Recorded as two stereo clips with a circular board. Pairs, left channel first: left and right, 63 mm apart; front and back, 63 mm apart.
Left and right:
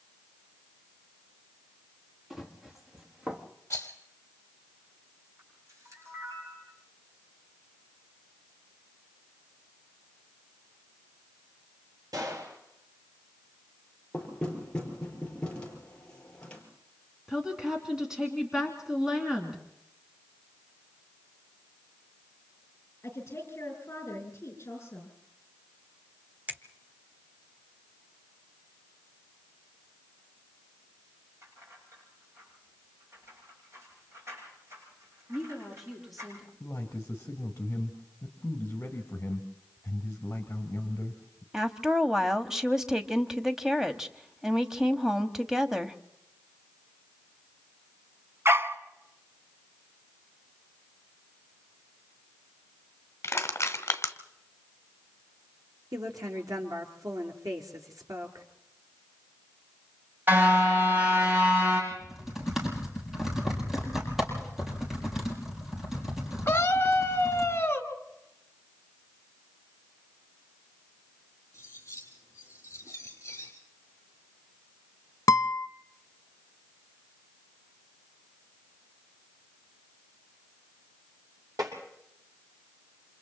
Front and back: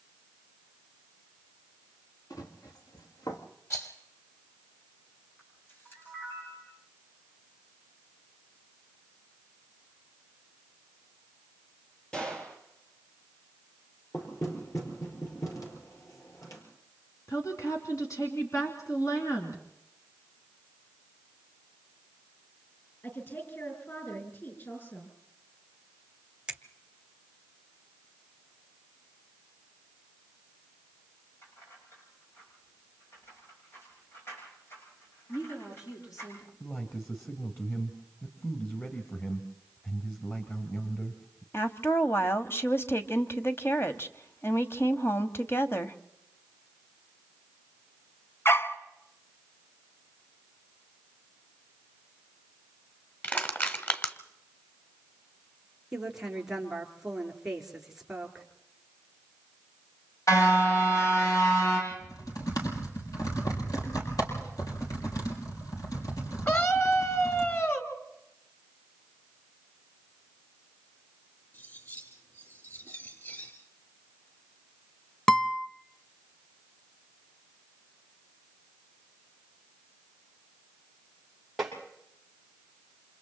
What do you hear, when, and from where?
2.3 s running footsteps: straight ahead, 2.5 m; by 3.5 s 15° right, 2.5 m
3.7 s a rattle: 45° left, 2.5 m
5.4 s a camera shutter: 55° right, 9 m
12.1 s a gunshot: 75° right, 4 m
14.1 s knocking: 25° left, 5.5 m
17.3 s a woman speaking: 10° right, 3 m
23.0 s a woman speaking: 45° left, 6.5 m
26.5 s a finger snap: 120° right, 1.1 m
31.4 s keys jangling: 50° right, 8.5 m
35.3 s a woman speaking: straight ahead, 7 m
36.6 s a man speaking: 45° left, 2 m
41.5 s a woman speaking: 10° right, 1.2 m
48.5 s a dog barking: 45° right, 1.1 m
53.2 s crushing: 50° left, 1.7 m
55.9 s a woman speaking: 100° right, 3.5 m
60.3 s a car horn: 30° right, 8 m
61.9 s typing on a keyboard: 5° right, 7 m
66.5 s a scream: 40° left, 2.5 m
71.5 s cutlery clinking: 50° left, 5 m
75.3 s a guitar: 75° left, 0.7 m
81.6 s tapping: 95° right, 6.5 m